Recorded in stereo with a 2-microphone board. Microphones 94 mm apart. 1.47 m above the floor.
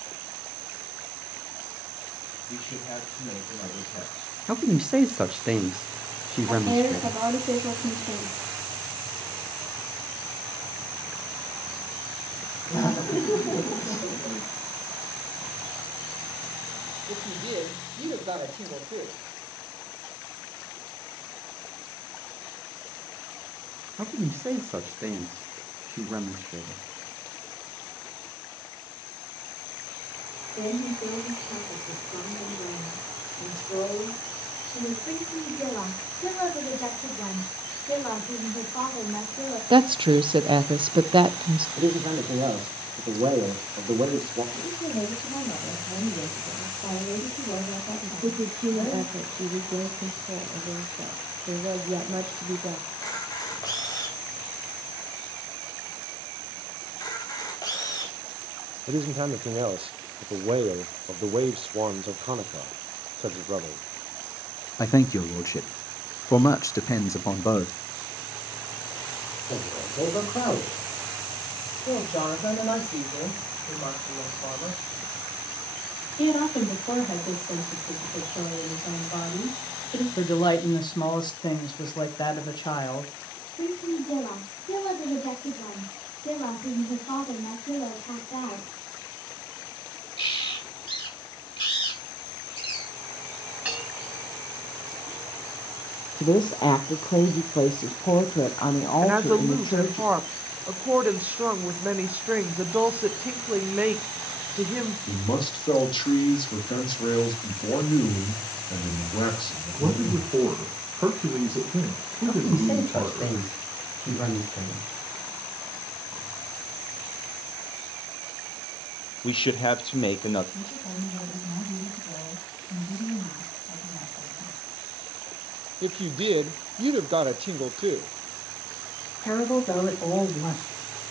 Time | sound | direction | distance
2.5 | a man speaking | 80° left | 7.5 m
4.5 | a man speaking | 10° right (ahead or behind) | 0.7 m
6.5 | a woman speaking | 30° right (ahead or behind) | 3 m
12.7 | laughter | 30° left (ahead or behind) | 1.6 m
17.1 | a woman speaking | 75° right (ahead or behind) | 2.5 m
24.0 | a man speaking | 25° right (ahead or behind) | 1.1 m
30.5 | a woman speaking | 60° left (ahead or behind) | 5.5 m
35.1 | a woman speaking | 30° left (ahead or behind) | 5 m
39.7 | a woman speaking | 65° right (ahead or behind) | 0.7 m
41.8 | a man speaking | 85° right | 2 m
44.5 | a woman speaking | 65° left (ahead or behind) | 3.5 m
48.0 | a woman speaking | 55° right (ahead or behind) | 1.6 m
52.9 | a camera shutter | 45° left (ahead or behind) | 4 m
58.9 | a man speaking | 80° right | 0.5 m
64.8 | a man speaking | 35° left (ahead or behind) | 0.5 m
69.5 | a man speaking | 60° left (ahead or behind) | 4 m
71.8 | a woman speaking | 80° left | 7 m
76.2 | a woman speaking | 80° left | 7 m
80.2 | a man speaking | 50° left (ahead or behind) | 1.3 m
83.6 | a woman speaking | 85° left | 4 m
90.2 | a bird | 70° left (ahead or behind) | 7 m
93.7 | a bell | 10° right (ahead or behind) | 4.5 m
96.2 | a woman speaking | 55° left (ahead or behind) | 0.7 m
99.0 | a woman speaking | 15° right (ahead or behind) | 0.9 m
105.1 | a man speaking | 60° left (ahead or behind) | 2.5 m
109.7 | a man speaking | 25° right (ahead or behind) | 1.6 m
112.3 | a man speaking | 35° left (ahead or behind) | 6 m
119.2 | a man speaking | 65° left (ahead or behind) | 0.7 m
120.5 | a woman speaking | 70° left (ahead or behind) | 9 m
125.8 | a woman speaking | 75° right (ahead or behind) | 0.5 m
129.2 | a woman speaking | 25° left (ahead or behind) | 2.5 m